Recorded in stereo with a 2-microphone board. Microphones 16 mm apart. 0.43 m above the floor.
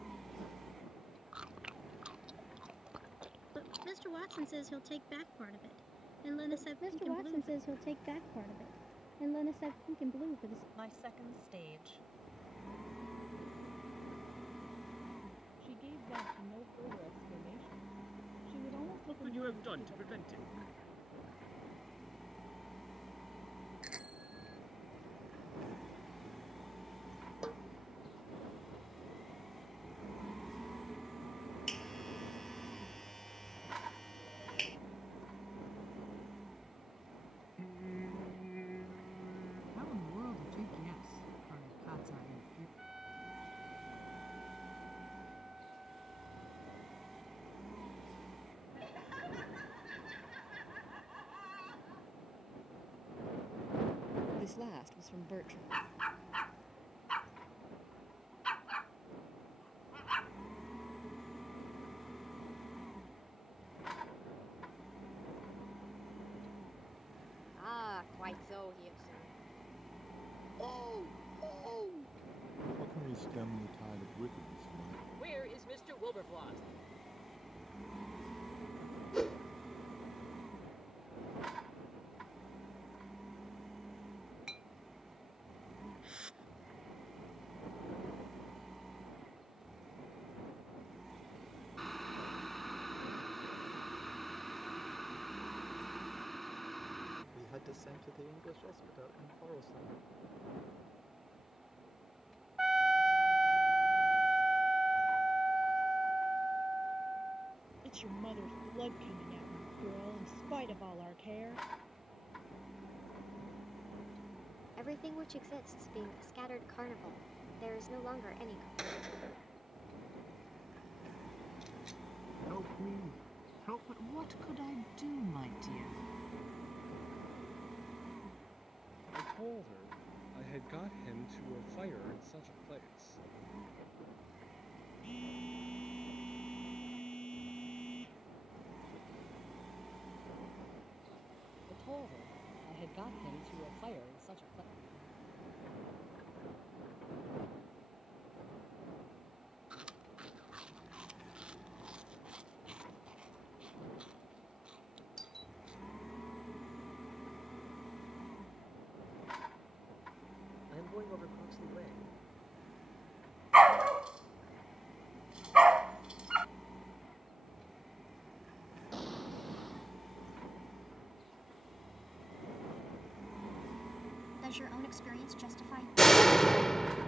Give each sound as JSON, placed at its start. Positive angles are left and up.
{"t": 1.3, "sound": "chewing", "side_deg": -70}
{"t": 3.5, "sound": "a woman speaking", "side_deg": -5}
{"t": 6.5, "sound": "a woman speaking", "side_deg": 0}
{"t": 10.8, "sound": "a woman speaking", "side_deg": -60}
{"t": 15.6, "sound": "a woman speaking", "side_deg": -85}
{"t": 19.1, "sound": "a man speaking", "side_deg": -25}
{"t": 23.8, "sound": "a bicycle bell", "side_deg": -90}
{"t": 27.4, "sound": "a snare drum", "side_deg": -40}
{"t": 31.7, "sound": "a buzzer", "side_deg": 30}
{"t": 37.6, "sound": "singing", "side_deg": 70}
{"t": 39.7, "sound": "a woman speaking", "side_deg": -65}
{"t": 42.8, "sound": "a trumpet", "side_deg": -25}
{"t": 48.8, "sound": "laughter", "side_deg": -40}
{"t": 54.4, "sound": "a woman speaking", "side_deg": -5}
{"t": 55.7, "sound": "a dog barking", "side_deg": 75}
{"t": 67.6, "sound": "a woman speaking", "side_deg": 20}
{"t": 70.6, "sound": "a bird", "side_deg": 35}
{"t": 72.8, "sound": "a man speaking", "side_deg": -20}
{"t": 75.2, "sound": "a woman speaking", "side_deg": 35}
{"t": 79.1, "sound": "a whoosh", "side_deg": 30}
{"t": 84.5, "sound": "a clink", "side_deg": -40}
{"t": 86.0, "sound": "a whoosh", "side_deg": -70}
{"t": 91.8, "sound": "boiling", "side_deg": 15}
{"t": 97.3, "sound": "a man speaking", "side_deg": -10}
{"t": 102.6, "sound": "a trumpet", "side_deg": -25}
{"t": 107.8, "sound": "a woman speaking", "side_deg": -45}
{"t": 114.8, "sound": "a woman speaking", "side_deg": 25}
{"t": 118.8, "sound": "a gunshot", "side_deg": -30}
{"t": 122.5, "sound": "a man speaking", "side_deg": 5}
{"t": 123.9, "sound": "a woman speaking", "side_deg": -20}
{"t": 129.1, "sound": "a man speaking", "side_deg": 10}
{"t": 135.0, "sound": "a phone buzzing", "side_deg": 75}
{"t": 141.7, "sound": "a man speaking", "side_deg": -45}
{"t": 149.7, "sound": "chewing", "side_deg": -85}
{"t": 155.2, "sound": "a doorbell", "side_deg": 20}
{"t": 160.7, "sound": "a man speaking", "side_deg": -45}
{"t": 163.5, "sound": "a dog barking", "side_deg": -80}
{"t": 168.9, "sound": "an explosion", "side_deg": 10}
{"t": 174.4, "sound": "a woman speaking", "side_deg": -15}
{"t": 176.0, "sound": "a door slam", "side_deg": 25}